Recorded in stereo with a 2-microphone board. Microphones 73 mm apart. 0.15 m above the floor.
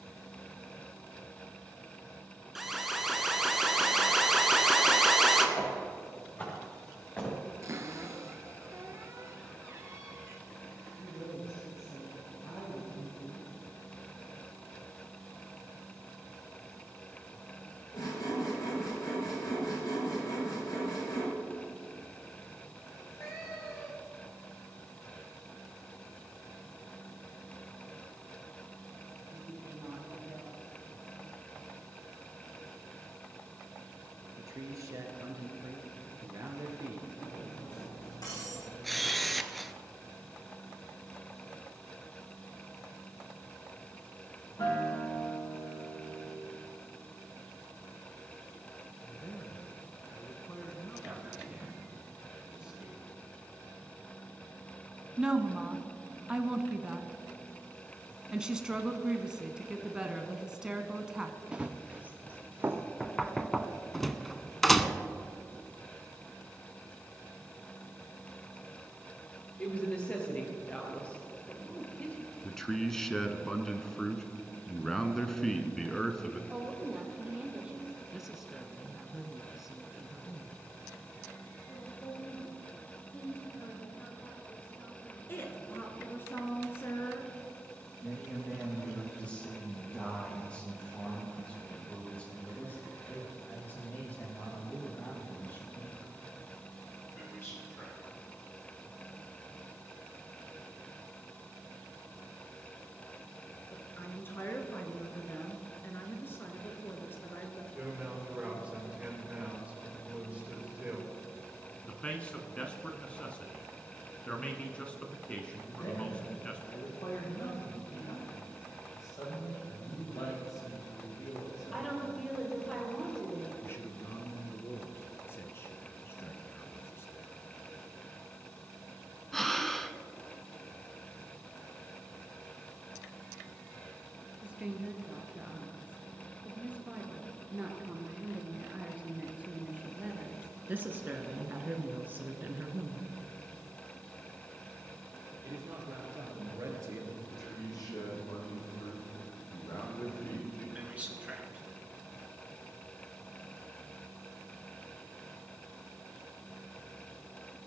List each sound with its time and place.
2.5 s an alarm: 5° right (ahead or behind), 1.7 m
5.5 s footsteps: 30° left (ahead or behind), 4 m; by 7.4 s 20° left (ahead or behind), 4.5 m
7.6 s a cupboard door: 45° right (ahead or behind), 1.6 m
11.0 s a woman speaking: 45° left (ahead or behind), 4 m
17.9 s sawing: 75° left (ahead or behind), 6 m
22.9 s a cat meowing: 40° left (ahead or behind), 3.5 m
29.3 s a woman speaking: 35° right (ahead or behind), 3.5 m
34.4 s a man speaking: 55° right (ahead or behind), 3 m
37.2 s cutlery clinking: 85° left, 6 m
38.8 s a camera shutter: centre (ahead or behind), 0.7 m
44.6 s a guitar: 45° left (ahead or behind), 5.5 m
49.0 s a man speaking: 30° left (ahead or behind), 1.5 m
51.0 s a man speaking: 15° right (ahead or behind), 4.5 m
55.2 s a woman speaking: 10° right (ahead or behind), 1.1 m
61.5 s running footsteps: 15° right (ahead or behind), 1.1 m; by 62.9 s 35° right (ahead or behind), 1.8 m
63.0 s knocking: 5° left (ahead or behind), 0.7 m
69.6 s a woman speaking: 20° left (ahead or behind), 3 m
72.4 s a man speaking: 10° left (ahead or behind), 1.2 m
76.5 s a woman speaking: 15° right (ahead or behind), 4 m
78.1 s a woman speaking: 5° right (ahead or behind), 1.3 m
81.7 s a woman speaking: 35° left (ahead or behind), 7 m
85.3 s a woman speaking: 35° left (ahead or behind), 2.5 m
88.0 s a man speaking: 20° left (ahead or behind), 6 m
92.4 s a man speaking: 30° left (ahead or behind), 6 m
97.2 s a man speaking: 40° left (ahead or behind), 5 m
103.7 s a woman speaking: 35° left (ahead or behind), 2 m
107.8 s a man speaking: 20° right (ahead or behind), 7 m
111.8 s a man speaking: 20° left (ahead or behind), 1.4 m
115.6 s a man speaking: 60° left (ahead or behind), 6.5 m
121.7 s a woman speaking: 5° left (ahead or behind), 4.5 m
123.6 s a man speaking: 40° left (ahead or behind), 1.5 m
129.3 s breathing: 5° left (ahead or behind), 0.7 m
134.4 s a woman speaking: 20° right (ahead or behind), 2 m
140.7 s a woman speaking: 30° right (ahead or behind), 1.8 m
145.4 s a man speaking: 50° right (ahead or behind), 4 m
147.2 s a man speaking: 65° left (ahead or behind), 5.5 m
150.8 s a man speaking: 20° right (ahead or behind), 2.5 m